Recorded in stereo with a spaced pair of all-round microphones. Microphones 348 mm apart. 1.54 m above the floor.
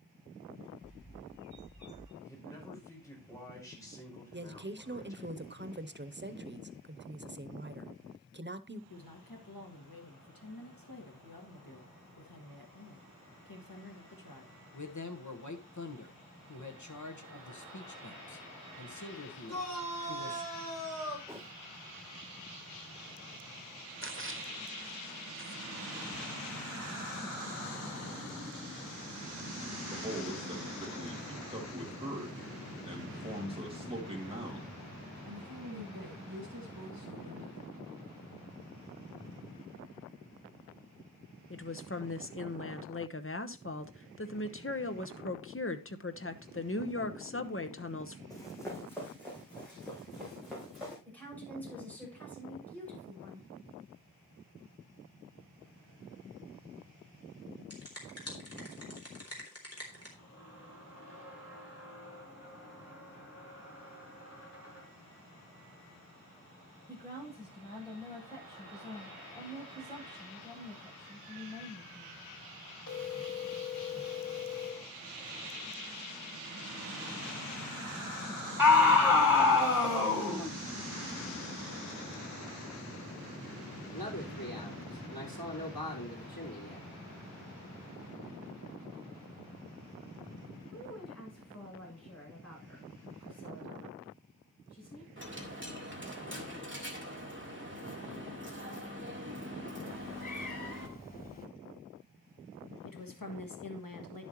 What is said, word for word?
It never figured why she singled him out. The educational influence of convents during centuries, continues the same writer, cannot be... He was not kept alone and waiting, for ten minutes later, the automobile with Henriette in it came thundering up the track. With them were White Thunder, who had charge of the speech bumps, and Silverheel, who was... The hole is then quickly heaped up with earth and forms a sloping mound. It was from this inland lake of asphalt that the material was procured to protect the New York subway tunnels. The countenance was a surpassingly beautiful one. He grounds his demand on no affection of his own, on no presumption that any affection can remain with him. Another three hours, and I saw no bottom to the chimney yet. I'm going to ask Fräulein Huron about her, Priscilla. She's here. It was from this inland lake.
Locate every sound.
0.8 s a bird: 80° left, 3.5 m
2.2 s a man speaking: 10° left (ahead or behind), 5 m
4.3 s a woman speaking: 30° right (ahead or behind), 0.6 m
8.9 s a woman speaking: 75° left (ahead or behind), 1.8 m
14.7 s a man speaking: 55° left (ahead or behind), 1.2 m
19.5 s a shout: 50° left (ahead or behind), 5 m
21.3 s a whoosh: 5° right (ahead or behind), 1.0 m
24.0 s a splash: 35° right (ahead or behind), 0.8 m
29.9 s a man speaking: 15° right (ahead or behind), 2.5 m
35.2 s a woman speaking: 80° right, 2 m
41.5 s a woman speaking: 40° left (ahead or behind), 0.8 m
48.3 s running footsteps: 10° left (ahead or behind), 4 m; by 51.0 s centre (ahead or behind), 7 m
51.0 s a woman speaking: 5° left (ahead or behind), 6 m
57.7 s a finger snap: 45° left (ahead or behind), 2.5 m
60.2 s a squeak: 40° left (ahead or behind), 3.5 m
66.9 s a woman speaking: 10° left (ahead or behind), 8.5 m
72.9 s a phone ringing: 50° left (ahead or behind), 4.5 m
78.6 s a scream: 5° right (ahead or behind), 7 m
83.9 s a man speaking: 90° left, 3.5 m
90.7 s a woman speaking: 50° left (ahead or behind), 7 m
95.2 s a dropped coin: 35° right (ahead or behind), 1.9 m
99.9 s a cat meowing: 25° left (ahead or behind), 1.5 m
102.8 s a woman speaking: 70° left (ahead or behind), 1.4 m